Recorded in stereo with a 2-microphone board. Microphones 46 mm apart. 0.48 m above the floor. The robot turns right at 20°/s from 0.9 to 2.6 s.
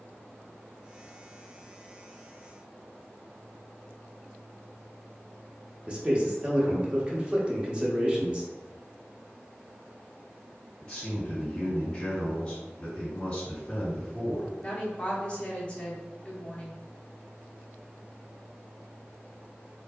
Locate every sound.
5.9 s a man speaking: 25° right (ahead or behind), 0.9 m
10.8 s a man speaking: 15° left (ahead or behind), 1.8 m
14.6 s a woman speaking: 25° left (ahead or behind), 0.7 m